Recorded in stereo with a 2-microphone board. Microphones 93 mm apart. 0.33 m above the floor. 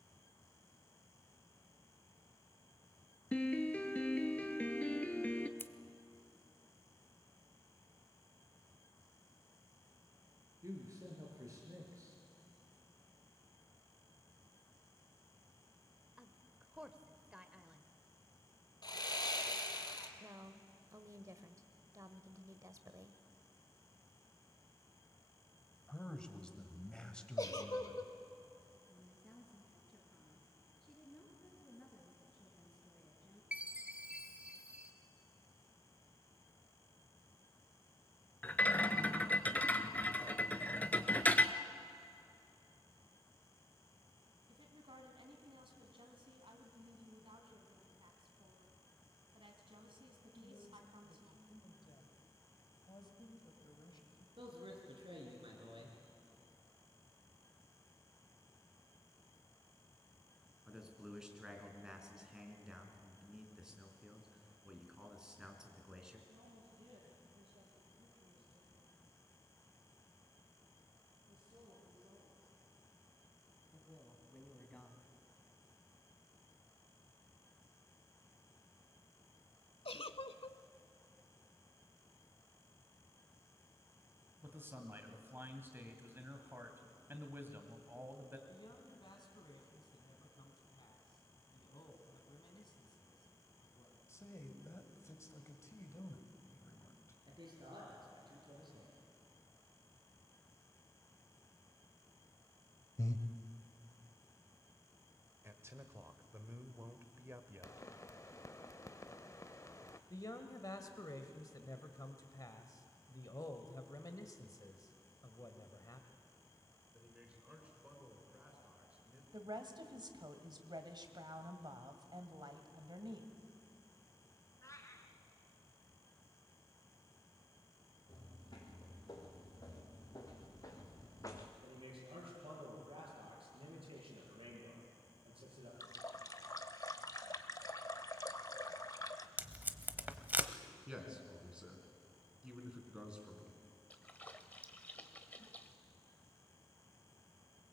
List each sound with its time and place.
3.3 s a piano: 15° left (ahead or behind), 1.0 m
5.6 s scissors: 25° left (ahead or behind), 0.7 m
10.6 s a man speaking: 35° right (ahead or behind), 5 m
16.2 s a woman speaking: 10° right (ahead or behind), 0.9 m
18.8 s sawing: 45° left (ahead or behind), 1.7 m
20.2 s a woman speaking: 35° right (ahead or behind), 1.0 m
25.9 s a man speaking: 10° left (ahead or behind), 1.9 m
27.4 s a giggle: 40° left (ahead or behind), 1.2 m
28.9 s a woman speaking: 15° left (ahead or behind), 4 m
33.5 s a chime: 15° right (ahead or behind), 1.5 m
38.4 s a rattle: 15° left (ahead or behind), 0.9 m
44.5 s a woman speaking: 65° right (ahead or behind), 2.5 m
50.3 s a woman speaking: 50° left (ahead or behind), 2.5 m
54.4 s a man speaking: 70° right (ahead or behind), 4.5 m
60.7 s a man speaking: 10° right (ahead or behind), 3 m
66.3 s a woman speaking: 80° right, 8 m
71.3 s a woman speaking: 65° right (ahead or behind), 4.5 m
73.7 s a man speaking: 15° left (ahead or behind), 2.5 m
79.8 s a giggle: 80° left, 0.6 m
84.4 s a man speaking: 25° right (ahead or behind), 1.9 m
88.5 s a man speaking: 50° left (ahead or behind), 3 m
94.1 s a man speaking: 30° left (ahead or behind), 2 m
97.3 s a man speaking: 50° right (ahead or behind), 6 m
103.0 s breathing: 40° left (ahead or behind), 1.0 m
105.4 s a man speaking: 30° right (ahead or behind), 1.2 m
107.6 s a pop: 35° left (ahead or behind), 0.8 m
110.1 s a man speaking: 40° left (ahead or behind), 1.3 m
116.9 s a man speaking: 15° right (ahead or behind), 4 m
119.3 s a woman speaking: 50° right (ahead or behind), 1.7 m
124.6 s a cat meowing: 35° left (ahead or behind), 1.9 m
128.1 s footsteps: 45° left (ahead or behind), 6 m; by 131.5 s 35° left (ahead or behind), 2.5 m
131.6 s a man speaking: 80° right, 7.5 m
135.8 s a running tap: 40° left (ahead or behind), 0.9 m
139.4 s tape being pulled: 20° right (ahead or behind), 0.8 m
140.9 s a man speaking: 10° right (ahead or behind), 3 m
143.9 s a splash: 20° left (ahead or behind), 1.1 m